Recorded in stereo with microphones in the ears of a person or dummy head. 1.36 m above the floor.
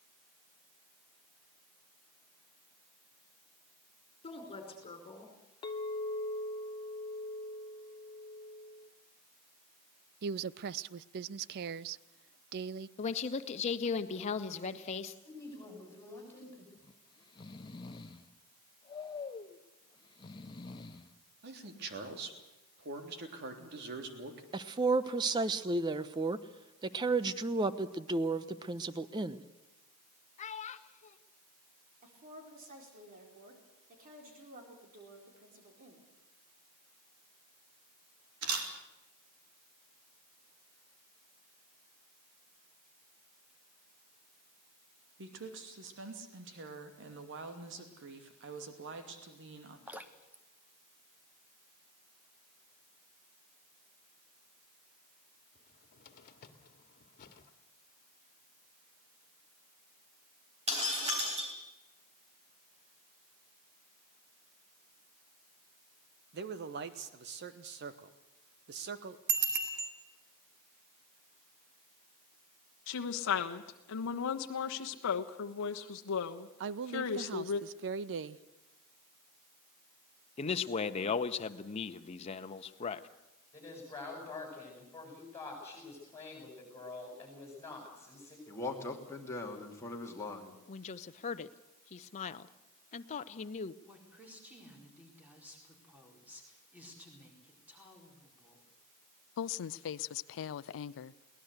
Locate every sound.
4.2 s a woman speaking: 30° left (ahead or behind), 5 m
5.6 s a clink: 25° left (ahead or behind), 0.7 m
10.2 s a woman speaking: 50° right (ahead or behind), 0.6 m
13.0 s a woman speaking: 35° left (ahead or behind), 1.4 m
15.2 s a woman speaking: 15° left (ahead or behind), 8.5 m
16.8 s snoring: 25° left (ahead or behind), 1.0 m
21.4 s a man speaking: 55° right (ahead or behind), 3 m
24.5 s a woman speaking: 25° right (ahead or behind), 0.9 m
30.4 s a child speaking: 40° left (ahead or behind), 1.2 m
32.0 s a woman speaking: 40° right (ahead or behind), 4.5 m
38.4 s a camera shutter: 80° right, 4 m
45.2 s a woman speaking: 60° right (ahead or behind), 2.5 m
49.9 s dripping: 5° right (ahead or behind), 1.2 m
55.5 s a cupboard door: 45° left (ahead or behind), 1.8 m
60.7 s breaking glass: 35° right (ahead or behind), 3.5 m
66.3 s a man speaking: 50° right (ahead or behind), 1.1 m
69.3 s a bicycle bell: 50° right (ahead or behind), 2.5 m
72.9 s a woman speaking: 70° left (ahead or behind), 1.1 m
76.6 s a woman speaking: 65° right (ahead or behind), 0.8 m
80.4 s a man speaking: 30° left (ahead or behind), 1.1 m
83.5 s a woman speaking: 15° left (ahead or behind), 8 m
88.5 s a man speaking: 15° left (ahead or behind), 2.5 m
90.7 s a woman speaking: 40° left (ahead or behind), 0.9 m
93.8 s a woman speaking: 5° right (ahead or behind), 4.5 m
99.4 s a woman speaking: 65° left (ahead or behind), 0.6 m